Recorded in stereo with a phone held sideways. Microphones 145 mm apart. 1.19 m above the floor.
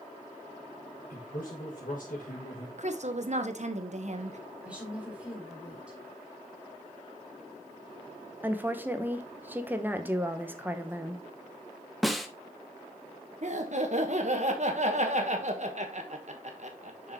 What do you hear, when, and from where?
1.1 s a man speaking: 70° left (ahead or behind), 1.9 m
2.8 s a woman speaking: 55° right (ahead or behind), 0.9 m
4.6 s a woman speaking: 10° right (ahead or behind), 4 m
8.4 s a woman speaking: 10° right (ahead or behind), 1.0 m
12.0 s a snare drum: centre (ahead or behind), 0.8 m
13.4 s laughter: 55° right (ahead or behind), 1.3 m